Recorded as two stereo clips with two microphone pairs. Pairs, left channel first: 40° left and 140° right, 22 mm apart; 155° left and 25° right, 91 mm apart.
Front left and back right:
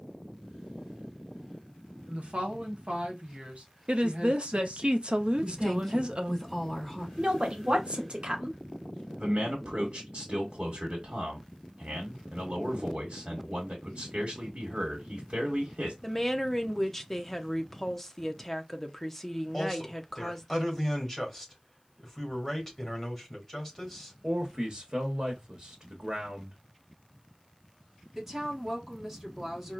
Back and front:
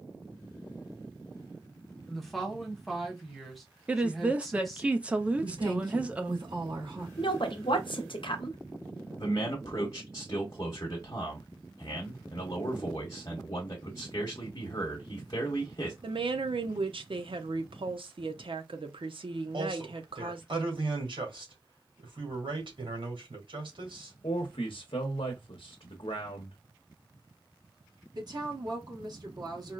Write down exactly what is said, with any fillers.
In the following five years, it is this that Keats alludes to in his oath. With all our heart. Nobody wants him to come. The man approached still closer to Tom, and, in a lower voice, and one that could scarcely be heard, he fairly hissed. The manner in which they had repulsed the attack of the preceding also, night had caused... Also, utterly unjust. If we were right in our notion of justice... Orpheus fell lifeless to the ground. The town welcomed Mister Blauser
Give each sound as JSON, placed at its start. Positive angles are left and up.
{"t": 2.1, "sound": "a woman speaking", "azimuth_deg": -115, "distance_m": 1.2}
{"t": 3.9, "sound": "a woman speaking", "azimuth_deg": -100, "distance_m": 0.7}
{"t": 5.4, "sound": "a woman speaking", "azimuth_deg": -55, "distance_m": 2.0}
{"t": 7.2, "sound": "a woman speaking", "azimuth_deg": 175, "distance_m": 0.8}
{"t": 9.2, "sound": "a man speaking", "azimuth_deg": -165, "distance_m": 1.1}
{"t": 16.0, "sound": "a woman speaking", "azimuth_deg": -40, "distance_m": 0.6}
{"t": 19.5, "sound": "a man speaking", "azimuth_deg": -45, "distance_m": 2.0}
{"t": 24.2, "sound": "a man speaking", "azimuth_deg": 170, "distance_m": 0.9}
{"t": 28.1, "sound": "a woman speaking", "azimuth_deg": -65, "distance_m": 1.4}